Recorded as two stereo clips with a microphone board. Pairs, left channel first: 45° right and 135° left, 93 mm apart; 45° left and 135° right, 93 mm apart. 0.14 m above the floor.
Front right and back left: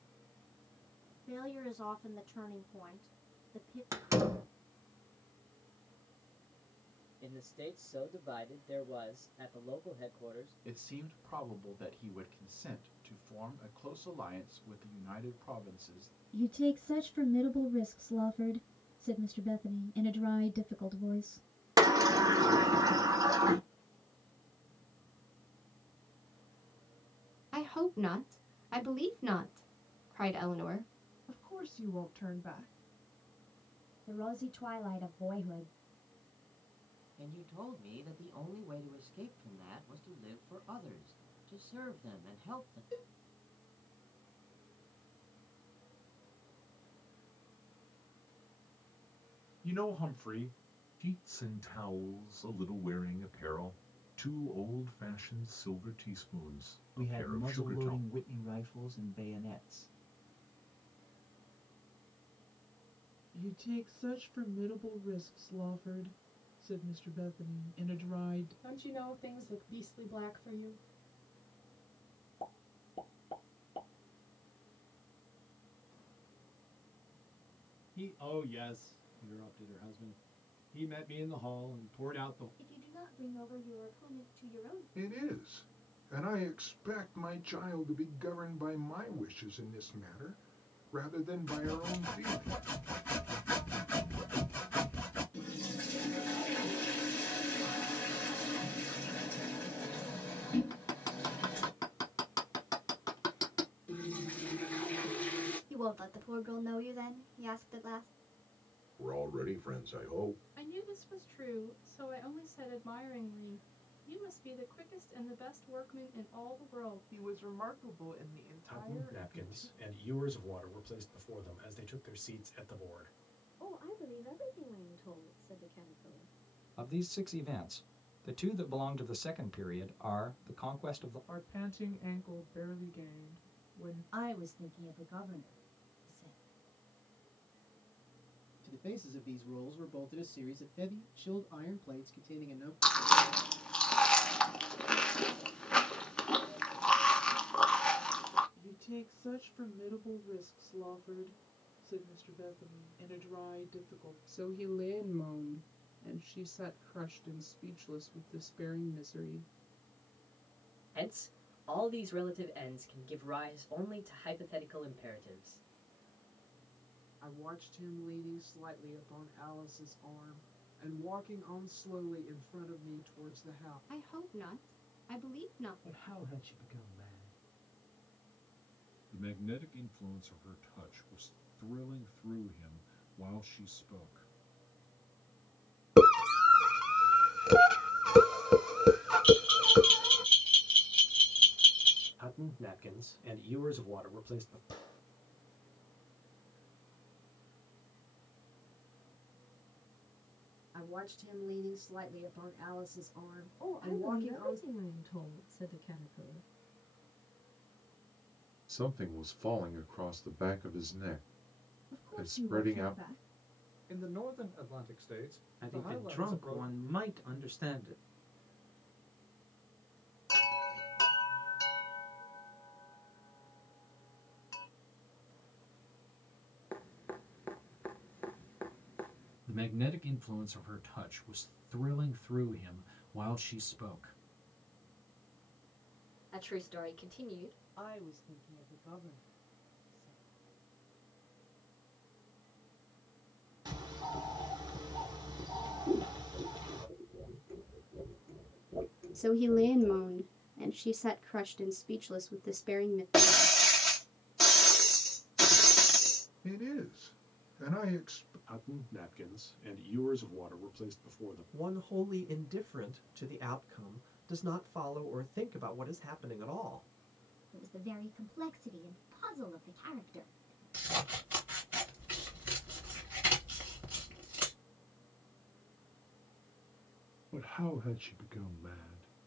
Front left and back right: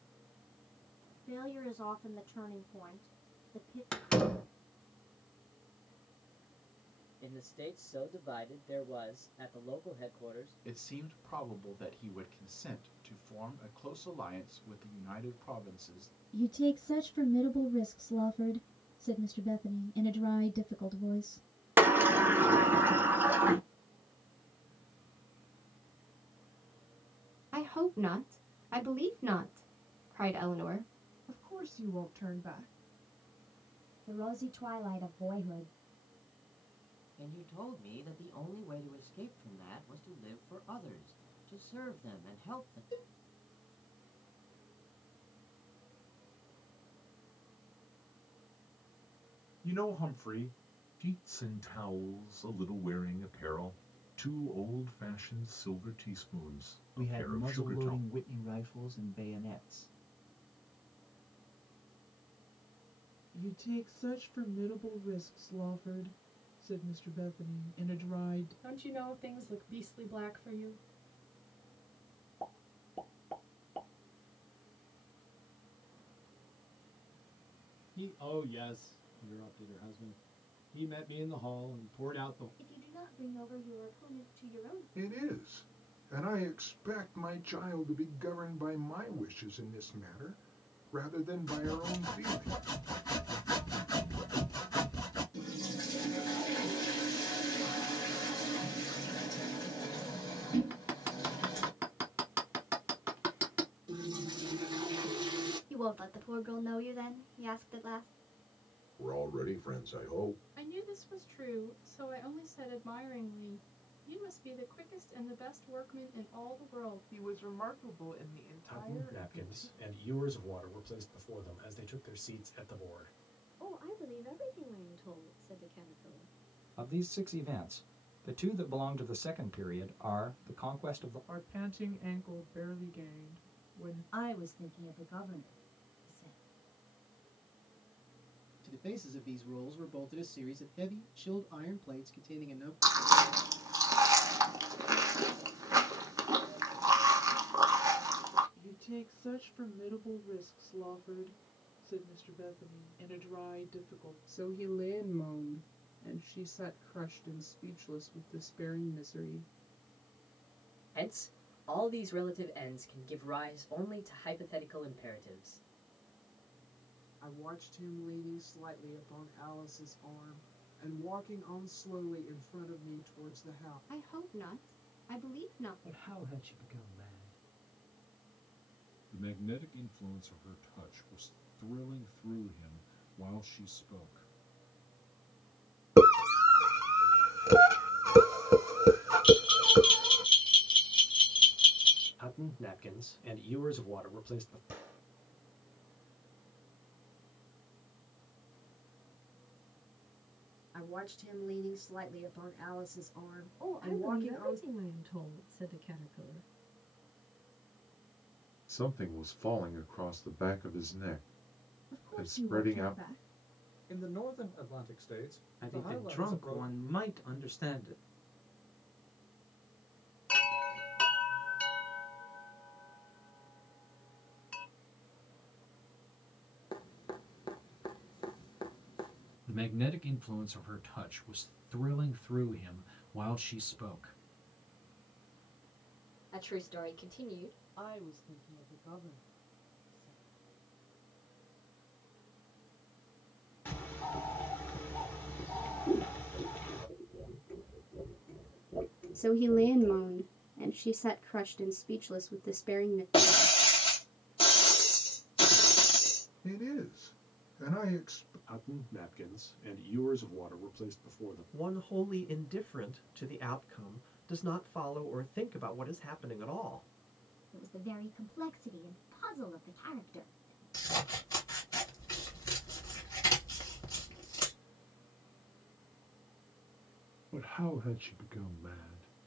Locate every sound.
1.3 s a woman speaking: 40° left, 1.1 m
3.9 s a door slam: 115° left, 0.9 m
7.2 s a man speaking: 90° left, 2 m
10.7 s a man speaking: 115° left, 1.3 m
16.3 s a woman speaking: 30° left, 2.5 m
21.8 s a sliding door: 165° left, 0.7 m
27.5 s a woman speaking: 140° right, 1.1 m
31.3 s a woman speaking: 110° right, 1.3 m
34.1 s a woman speaking: 120° right, 1.3 m
37.2 s a man speaking: 85° left, 1.1 m
42.9 s a cowbell: 40° left, 2 m
49.6 s a man speaking: 25° left, 1.4 m
51.0 s a man speaking: straight ahead, 1.5 m
57.0 s a man speaking: 5° right, 2.0 m
63.3 s a woman speaking: 65° left, 1.8 m
68.6 s a woman speaking: 60° right, 1.6 m
72.4 s a pop: 30° right, 0.8 m
78.0 s a man speaking: 35° left, 2.5 m
82.6 s a woman speaking: straight ahead, 1.4 m
85.0 s a man speaking: 165° right, 1.3 m
91.5 s sawing: 15° left, 2 m
95.3 s a toilet flushing: 20° left, 2 m
100.7 s hammering: 80° right, 1.4 m
103.9 s a toilet flushing: 115° right, 0.7 m
105.7 s a woman speaking: 170° left, 1.2 m
109.0 s a man speaking: 70° left, 1.8 m
110.6 s a woman speaking: 5° left, 1.7 m
117.1 s a woman speaking: 95° left, 1.2 m
118.7 s a man speaking: 35° left, 2 m
123.6 s a woman speaking: 50° right, 1.3 m
126.8 s a man speaking: 135° right, 1.1 m
131.3 s a woman speaking: 80° right, 1.3 m
134.1 s a woman speaking: 95° left, 2 m
138.6 s a man speaking: 35° right, 1.1 m
142.8 s chewing: 120° right, 0.6 m
148.6 s a woman speaking: 10° right, 1.4 m
154.3 s a woman speaking: 55° left, 1.8 m
160.9 s a man speaking: 80° left, 2 m
167.2 s a woman speaking: 70° left, 1.8 m
173.9 s a woman speaking: 20° left, 1.2 m
175.8 s a man speaking: 80° right, 1.6 m
179.1 s a man speaking: 30° left, 2.5 m
186.0 s a scream: 145° right, 1.3 m
189.2 s a bell: 30° left, 2.0 m
192.2 s a man speaking: 110° left, 1.1 m
194.7 s a gunshot: 70° right, 1.2 m
200.7 s a woman speaking: 130° left, 1.4 m
203.6 s a woman speaking: 65° right, 1.9 m
208.7 s a man speaking: 95° left, 2.0 m
211.9 s a woman speaking: 100° left, 1.9 m
213.9 s a man speaking: 70° left, 1.9 m
215.6 s a man speaking: 85° left, 1.3 m
220.3 s a chime: 25° right, 1.1 m
226.7 s dripping: 25° left, 0.6 m
229.5 s a man speaking: 165° left, 1.5 m
236.3 s a woman speaking: 35° left, 2 m
237.8 s a woman speaking: 35° left, 2 m
243.7 s a bird: 105° left, 1.0 m
245.9 s scissors: 105° left, 0.9 m
249.2 s a woman speaking: 45° left, 1.3 m
253.1 s breaking glass: 40° left, 1.5 m
256.4 s a man speaking: 35° left, 1.5 m
258.5 s a man speaking: 40° left, 1.2 m
261.5 s a man speaking: 110° left, 1.4 m
267.5 s a woman speaking: 95° left, 2.0 m
270.7 s scissors: 75° left, 2.5 m
277.3 s a man speaking: 165° right, 1.0 m